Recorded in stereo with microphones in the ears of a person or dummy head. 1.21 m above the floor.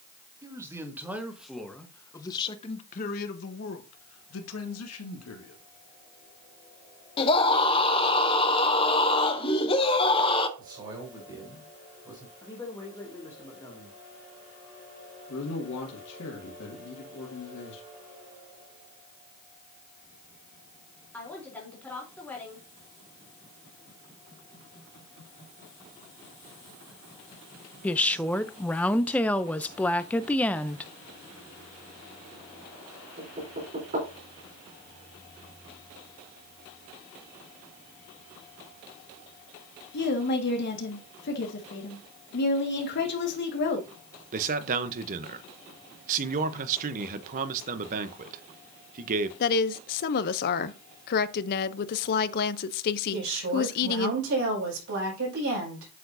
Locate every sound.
0.4 s a man speaking: 20° right (ahead or behind), 1.7 m; by 5.6 s 75° left (ahead or behind), 1.9 m
7.2 s a scream: 25° left (ahead or behind), 0.7 m
10.6 s a man speaking: 15° right (ahead or behind), 4 m
12.4 s a man speaking: 15° left (ahead or behind), 2 m
15.3 s a man speaking: 65° left (ahead or behind), 2 m
21.1 s a woman speaking: 10° left (ahead or behind), 3.5 m
27.8 s a woman speaking: 5° left (ahead or behind), 0.5 m
33.2 s knocking: 45° right (ahead or behind), 4 m
39.9 s a woman speaking: 55° left (ahead or behind), 1.7 m
44.3 s a man speaking: 45° right (ahead or behind), 0.9 m
49.4 s a woman speaking: 50° left (ahead or behind), 0.6 m
53.1 s a woman speaking: 60° right (ahead or behind), 5 m